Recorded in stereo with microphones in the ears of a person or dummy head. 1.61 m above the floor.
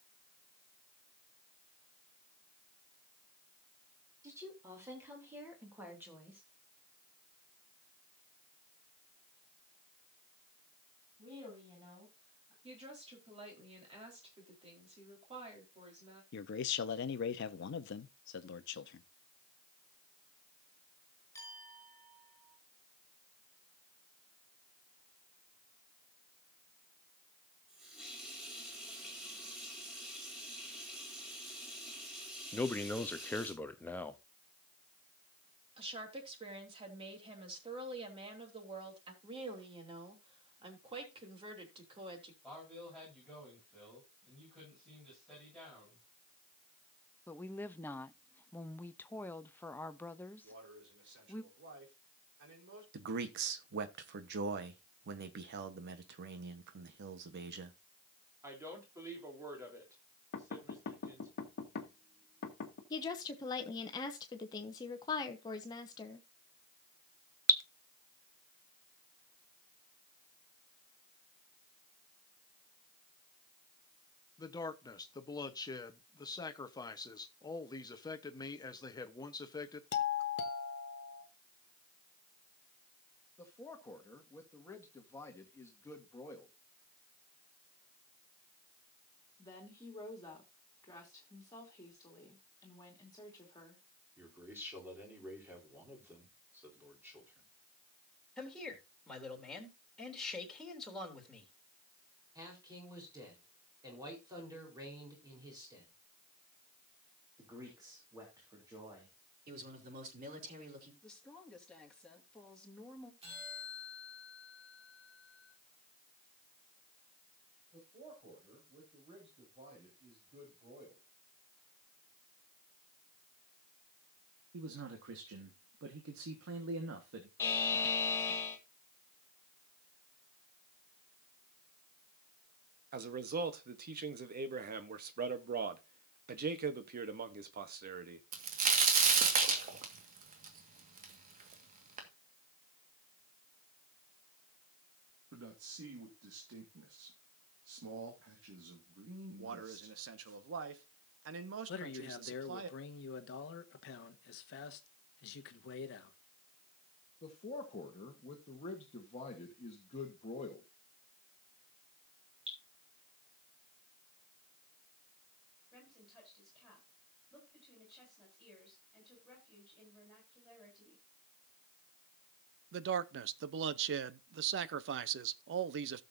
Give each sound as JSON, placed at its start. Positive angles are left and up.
{"t": 4.2, "sound": "a woman speaking", "side_deg": -10, "distance_m": 4.0}
{"t": 11.2, "sound": "a woman speaking", "side_deg": -25, "distance_m": 8.5}
{"t": 12.6, "sound": "a woman speaking", "side_deg": -30, "distance_m": 4.5}
{"t": 16.3, "sound": "a man speaking", "side_deg": 65, "distance_m": 0.9}
{"t": 21.4, "sound": "a clink", "side_deg": 20, "distance_m": 5.5}
{"t": 27.7, "sound": "a running tap", "side_deg": 0, "distance_m": 5.5}
{"t": 32.5, "sound": "a man speaking", "side_deg": 15, "distance_m": 0.7}
{"t": 35.8, "sound": "a woman speaking", "side_deg": -30, "distance_m": 3.5}
{"t": 39.2, "sound": "a woman speaking", "side_deg": -25, "distance_m": 3.5}
{"t": 42.4, "sound": "a man speaking", "side_deg": 5, "distance_m": 10.0}
{"t": 47.3, "sound": "a woman speaking", "side_deg": 15, "distance_m": 0.6}
{"t": 50.4, "sound": "a man speaking", "side_deg": -70, "distance_m": 4.5}
{"t": 52.9, "sound": "a man speaking", "side_deg": -60, "distance_m": 1.1}
{"t": 58.4, "sound": "a woman speaking", "side_deg": -10, "distance_m": 3.5}
{"t": 60.3, "sound": "knocking", "side_deg": 60, "distance_m": 1.5}
{"t": 62.9, "sound": "a woman speaking", "side_deg": 25, "distance_m": 1.2}
{"t": 67.5, "sound": "dripping", "side_deg": -15, "distance_m": 0.6}
{"t": 74.4, "sound": "a man speaking", "side_deg": 25, "distance_m": 1.0}
{"t": 79.9, "sound": "a doorbell", "side_deg": 55, "distance_m": 1.1}
{"t": 83.4, "sound": "a man speaking", "side_deg": 20, "distance_m": 1.8}
{"t": 89.4, "sound": "a woman speaking", "side_deg": 20, "distance_m": 3.0}
{"t": 94.2, "sound": "a man speaking", "side_deg": -10, "distance_m": 3.5}
{"t": 98.4, "sound": "a man speaking", "side_deg": 5, "distance_m": 3.0}
{"t": 102.3, "sound": "a man speaking", "side_deg": -15, "distance_m": 4.5}
{"t": 107.4, "sound": "a man speaking", "side_deg": -15, "distance_m": 3.0}
{"t": 109.5, "sound": "a man speaking", "side_deg": -50, "distance_m": 4.0}
{"t": 111.0, "sound": "a woman speaking", "side_deg": 5, "distance_m": 3.0}
{"t": 113.2, "sound": "a bell", "side_deg": -25, "distance_m": 4.5}
{"t": 117.7, "sound": "a man speaking", "side_deg": -25, "distance_m": 6.5}
{"t": 124.5, "sound": "a man speaking", "side_deg": -75, "distance_m": 1.5}
{"t": 127.4, "sound": "a buzzer", "side_deg": 15, "distance_m": 1.5}
{"t": 132.9, "sound": "a man speaking", "side_deg": -50, "distance_m": 1.0}
{"t": 138.3, "sound": "a crack", "side_deg": -45, "distance_m": 1.7}
{"t": 145.3, "sound": "a man speaking", "side_deg": -80, "distance_m": 2.0}
{"t": 149.4, "sound": "a man speaking", "side_deg": -75, "distance_m": 1.3}
{"t": 151.7, "sound": "a man speaking", "side_deg": 65, "distance_m": 1.2}
{"t": 157.2, "sound": "a man speaking", "side_deg": 40, "distance_m": 1.3}
{"t": 162.5, "sound": "dripping", "side_deg": -35, "distance_m": 4.5}
{"t": 165.7, "sound": "a woman speaking", "side_deg": 5, "distance_m": 8.5}
{"t": 172.7, "sound": "a man speaking", "side_deg": -65, "distance_m": 0.7}